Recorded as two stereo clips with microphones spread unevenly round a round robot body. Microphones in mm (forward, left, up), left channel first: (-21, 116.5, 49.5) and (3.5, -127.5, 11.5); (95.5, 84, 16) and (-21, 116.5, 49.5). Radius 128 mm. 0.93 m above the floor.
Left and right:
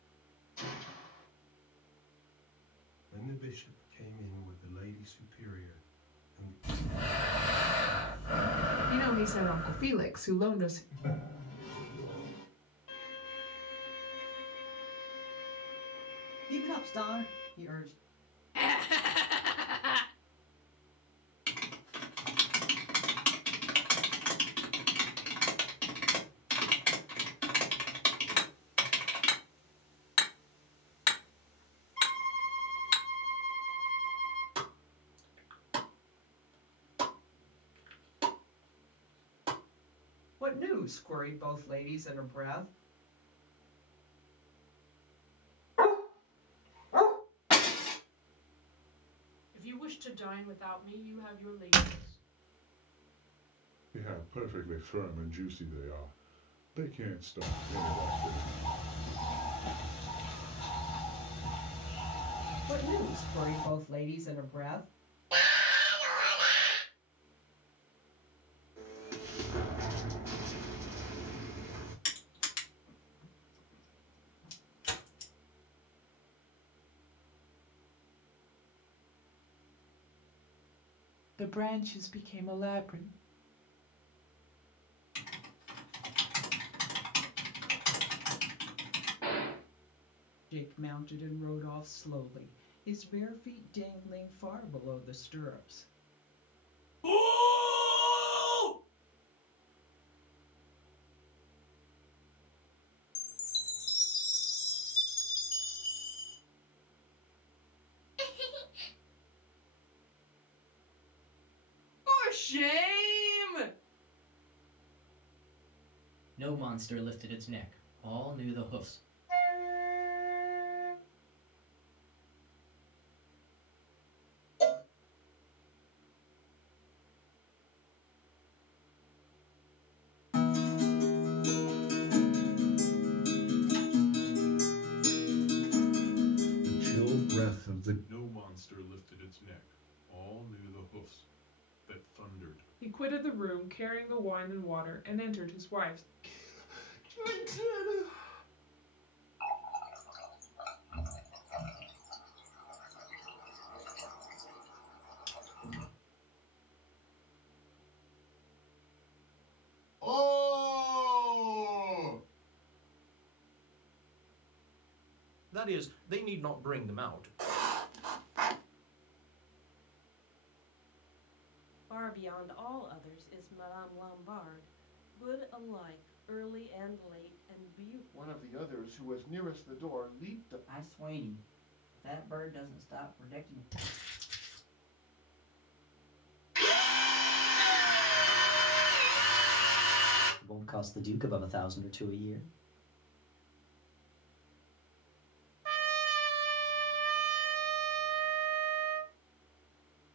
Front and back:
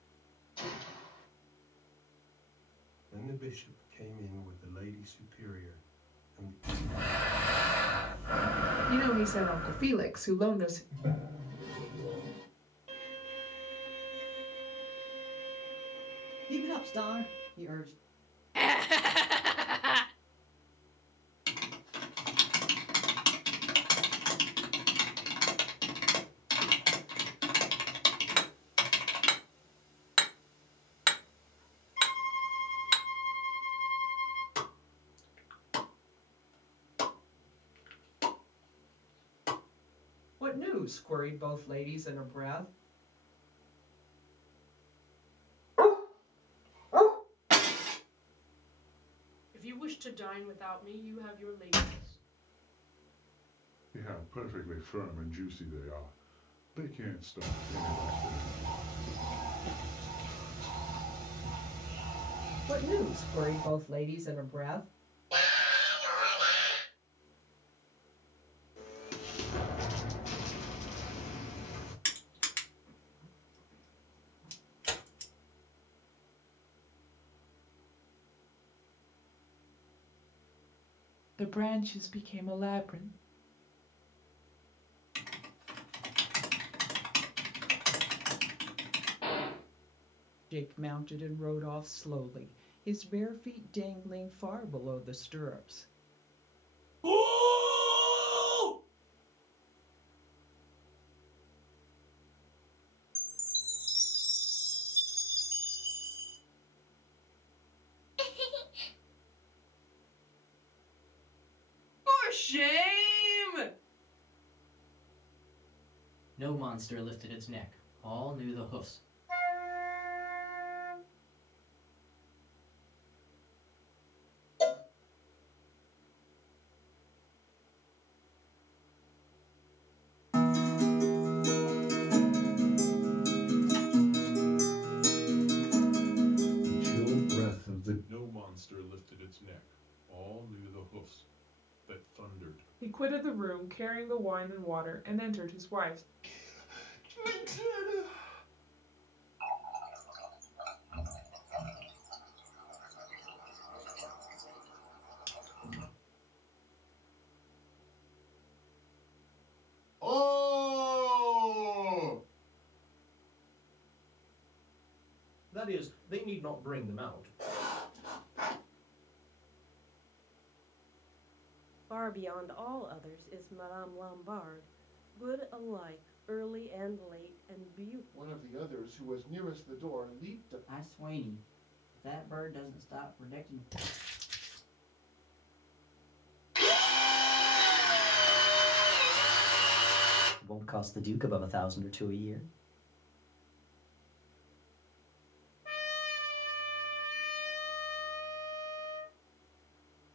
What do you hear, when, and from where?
0.6 s a gunshot: 35° left, 1.5 m
3.1 s a man speaking: 45° left, 1.6 m
6.6 s breathing: 60° left, 1.6 m
8.9 s a woman speaking: 70° left, 1.8 m
10.9 s a toilet flushing: 105° left, 1.1 m
12.9 s a violin: 120° left, 0.7 m
16.5 s a man speaking: 120° left, 0.8 m
18.6 s laughter: 60° left, 0.6 m
21.5 s writing: 40° left, 0.7 m
28.4 s hammering: 75° left, 1.7 m
32.0 s a violin: 15° left, 1.5 m
34.5 s a pop: 10° right, 0.7 m
40.4 s a woman speaking: 15° left, 1.6 m
45.8 s a dog barking: 55° left, 1.6 m
47.5 s breaking glass: 160° left, 0.9 m
49.5 s a woman speaking: 65° left, 1.7 m
51.7 s a door slam: 80° right, 0.6 m
53.9 s a man speaking: 70° right, 0.5 m
57.4 s a bird: 170° left, 0.7 m
62.7 s a woman speaking: 90° left, 0.8 m
65.3 s a shout: 150° right, 0.8 m
68.8 s an explosion: 5° left, 0.5 m
72.0 s crushing: 60° left, 1.2 m
74.9 s tearing paper: 75° left, 1.7 m
81.4 s a woman speaking: 5° left, 0.5 m
85.2 s writing: 70° left, 1.8 m
89.2 s a gunshot: 15° left, 1.4 m
90.5 s a woman speaking: 70° left, 0.6 m
97.0 s a scream: 100° left, 1.2 m
103.2 s a chime: 80° left, 0.9 m
108.2 s a giggle: 30° left, 0.8 m
112.1 s a shout: 70° left, 1.5 m
116.4 s a man speaking: 80° right, 1.0 m
119.3 s a flute: 80° left, 1.9 m
124.6 s a cowbell: 25° left, 1.3 m
130.3 s a guitar: 50° left, 1.0 m
136.7 s a man speaking: 100° right, 0.6 m
138.1 s a man speaking: 115° left, 1.0 m
142.8 s a woman speaking: 95° left, 0.7 m
146.2 s a sneeze: 80° left, 1.7 m
149.4 s a running tap: 155° left, 0.8 m
155.3 s a crack: 90° left, 0.9 m
160.0 s a shout: 70° left, 2.0 m
165.5 s a man speaking: 95° right, 0.6 m
167.4 s writing: 80° right, 0.5 m
171.9 s a woman speaking: 85° left, 0.6 m
178.1 s a man speaking: 165° right, 0.9 m
180.7 s a man speaking: 5° right, 1.0 m
183.7 s crumpling: 70° left, 1.7 m
186.6 s a drill: 40° left, 1.5 m
190.4 s a man speaking: 15° left, 0.6 m
195.7 s a trumpet: 80° right, 0.5 m